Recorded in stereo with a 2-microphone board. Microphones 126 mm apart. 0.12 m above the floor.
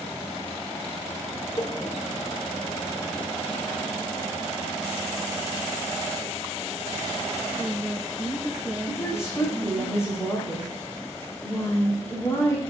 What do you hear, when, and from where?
1.6 s a cowbell: 25° left (ahead or behind), 2.5 m
7.6 s a woman speaking: centre (ahead or behind), 1.3 m
8.9 s a woman speaking: 20° left (ahead or behind), 7.5 m